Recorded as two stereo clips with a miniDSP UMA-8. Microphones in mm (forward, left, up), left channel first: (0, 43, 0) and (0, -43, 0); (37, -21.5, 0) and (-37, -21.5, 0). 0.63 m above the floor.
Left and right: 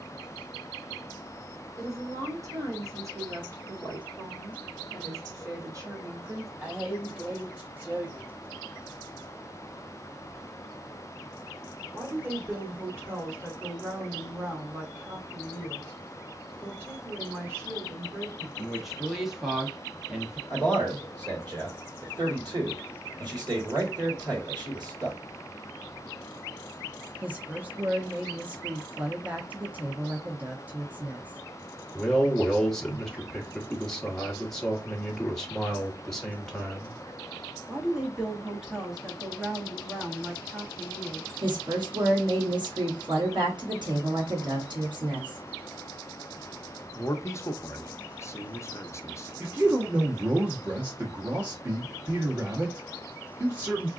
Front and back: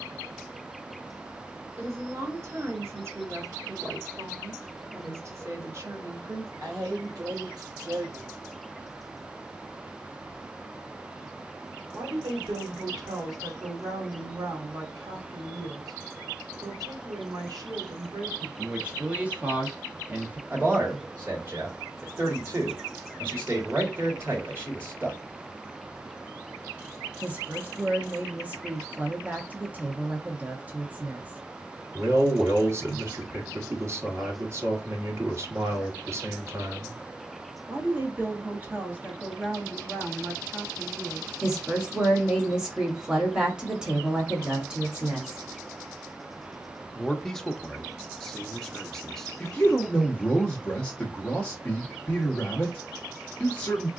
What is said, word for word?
It is a long time since we left the White Farm, that is to say the charming Prince. I am very certain. Why do they build hotels that go round and round like cocky wheels? They'll take me in my shirt and break me. In which Phileas Fogg and... I'm honored, said Jeff, at thirty-two, and she stayed right there tight like she was stuck. His first word made Miss Scrooge flutter back to the table like a dove to its nest. Well, well, said Mister Pickwick with a sigh, but softening into a smile at the same time. Why do they build hotels that go round and round like cocky wheels? His first word made Miss Scrooge flutter back to the table like a dove to its nest. More peaceful party, same occurrences. If you don't know Rosebreast, the Grosbeak, Peter Rabbit, you certain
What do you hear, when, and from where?
1.8 s a woman speaking: 135° right, 1.7 m
6.6 s a man speaking: 160° right, 2 m
11.9 s a woman speaking: 150° right, 2.5 m
18.6 s a man speaking: 170° right, 1.0 m
20.5 s a man speaking: 120° right, 2.5 m
27.2 s a woman speaking: 140° right, 0.7 m
31.9 s a man speaking: 170° left, 1.2 m
37.7 s a woman speaking: 160° right, 1.2 m
41.4 s a woman speaking: 105° right, 1.8 m
47.0 s a man speaking: 80° left, 0.6 m
49.4 s a man speaking: 60° right, 1.0 m